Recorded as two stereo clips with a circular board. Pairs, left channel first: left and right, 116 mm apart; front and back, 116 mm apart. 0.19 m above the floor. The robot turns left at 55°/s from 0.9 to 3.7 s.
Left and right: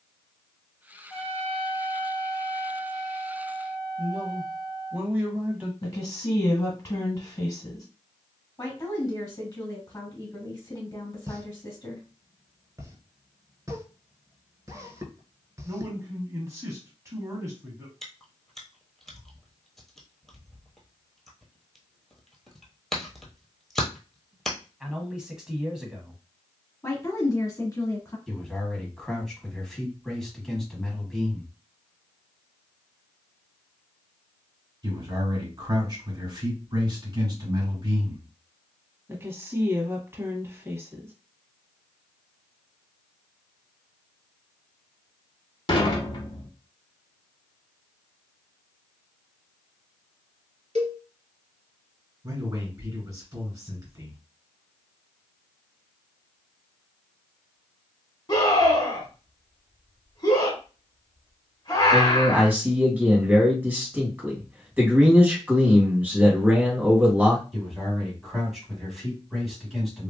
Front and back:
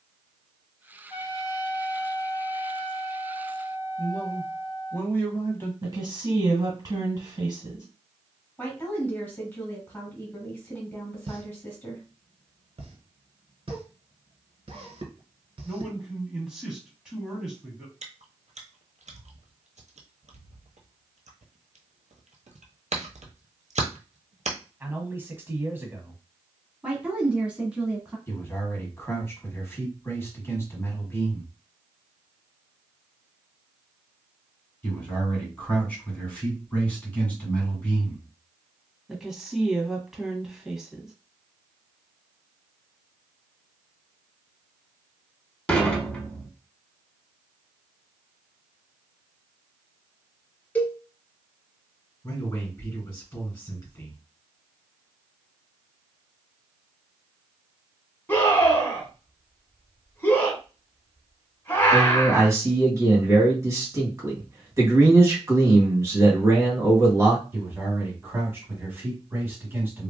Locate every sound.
1.1 s a trumpet: 15° left, 1.6 m; by 5.0 s 130° right, 1.6 m
4.0 s a man speaking: 35° right, 1.0 m
5.8 s a woman speaking: 145° left, 1.6 m
8.6 s a woman speaking: 55° left, 1.8 m
11.3 s a pop: 150° right, 1.0 m
15.7 s a man speaking: 105° right, 1.4 m
18.0 s chewing: 175° left, 0.9 m
24.8 s a man speaking: 165° right, 1.0 m
26.8 s a woman speaking: 110° left, 1.8 m
28.3 s a man speaking: 10° left, 1.1 m
34.8 s a man speaking: 70° right, 2.0 m
39.1 s a woman speaking: 100° right, 1.0 m
45.7 s dishes clattering: 70° left, 0.9 m
50.8 s a cowbell: 75° right, 0.8 m
52.2 s a man speaking: 55° right, 2 m
58.3 s a scream: 65° left, 1.3 m
61.9 s a man speaking: 150° right, 1.5 m
67.5 s a man speaking: straight behind, 1.7 m